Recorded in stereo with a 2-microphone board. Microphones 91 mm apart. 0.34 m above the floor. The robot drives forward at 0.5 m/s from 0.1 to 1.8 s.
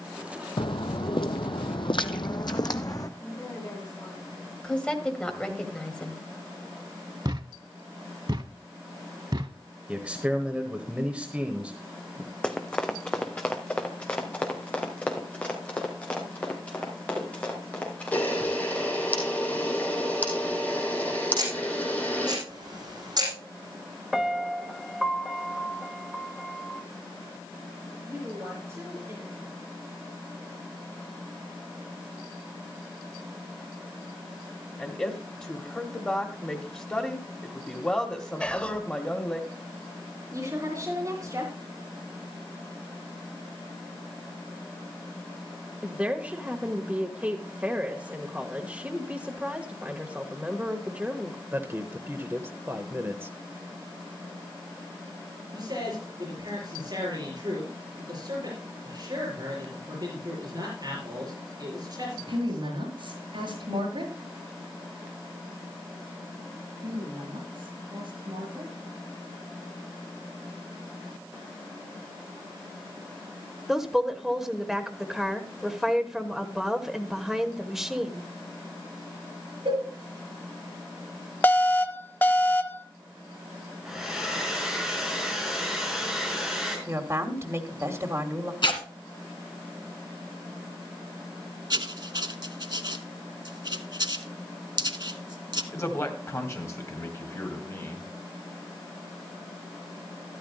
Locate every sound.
0.6 s footsteps: 70° left (ahead or behind), 0.7 m; by 3.1 s 40° left (ahead or behind), 1.1 m
3.2 s a woman speaking: 30° left (ahead or behind), 7 m
4.6 s a woman speaking: 10° left (ahead or behind), 2 m
7.2 s a thud: 55° right (ahead or behind), 0.5 m
9.9 s a man speaking: 15° right (ahead or behind), 1.3 m
12.4 s running footsteps: 10° left (ahead or behind), 1.0 m; by 19.1 s 15° left (ahead or behind), 6 m
18.1 s a camera shutter: 20° left (ahead or behind), 3 m
21.4 s ticking: 50° right (ahead or behind), 6.5 m
24.1 s a piano: centre (ahead or behind), 1.1 m
28.1 s a woman speaking: 30° right (ahead or behind), 4 m
34.8 s a woman speaking: 15° left (ahead or behind), 1.2 m
38.4 s whispering: 15° left (ahead or behind), 1.2 m
40.3 s a woman speaking: 40° right (ahead or behind), 3 m
45.8 s a woman speaking: 20° right (ahead or behind), 1.0 m
51.5 s a man speaking: 25° right (ahead or behind), 0.9 m
55.5 s a man speaking: 50° right (ahead or behind), 5 m
62.3 s a woman speaking: 65° right (ahead or behind), 6 m
66.8 s a woman speaking: 50° right (ahead or behind), 9 m
73.7 s a woman speaking: 5° right (ahead or behind), 1.2 m
79.7 s a cowbell: 75° right (ahead or behind), 3.5 m
81.4 s an alarm: 20° left (ahead or behind), 0.8 m
83.8 s a hair dryer: 5° right (ahead or behind), 4.5 m
86.9 s a woman speaking: 30° right (ahead or behind), 1.6 m
88.6 s tearing paper: 65° left (ahead or behind), 2.0 m
91.7 s writing: 55° right (ahead or behind), 0.7 m
95.7 s a man speaking: 30° left (ahead or behind), 2.5 m